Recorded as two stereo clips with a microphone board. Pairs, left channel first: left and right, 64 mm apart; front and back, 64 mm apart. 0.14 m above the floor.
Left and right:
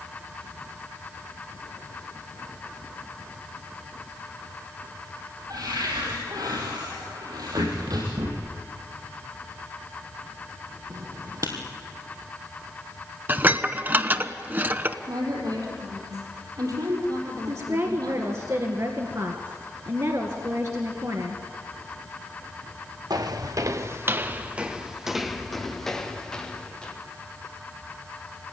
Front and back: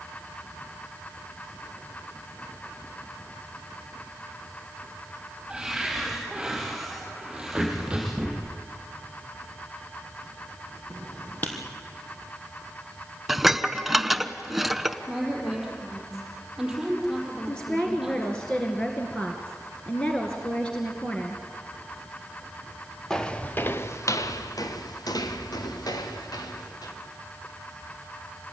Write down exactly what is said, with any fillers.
Scraggy myrtle stood in broken pots, and nettles flourished in the corner.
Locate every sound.
5.5 s a cupboard door: 105° right, 8 m
10.9 s writing: 60° right, 3.5 m
13.3 s dishes clattering: 95° right, 0.8 m
15.1 s a woman speaking: 95° right, 4.5 m
17.5 s a woman speaking: 70° right, 2.5 m
23.1 s footsteps: 80° right, 1.6 m; by 26.9 s 15° left, 4 m